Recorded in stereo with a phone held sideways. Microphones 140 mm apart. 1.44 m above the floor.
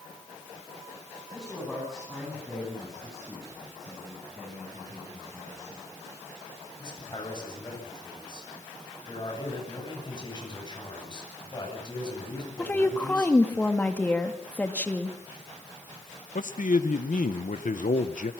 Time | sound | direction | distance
1.3 | a man speaking | 5° left (ahead or behind) | 9.5 m
6.8 | a man speaking | 35° left (ahead or behind) | 9.5 m
12.6 | a woman speaking | 15° left (ahead or behind) | 2 m
16.4 | a man speaking | 75° left (ahead or behind) | 1.1 m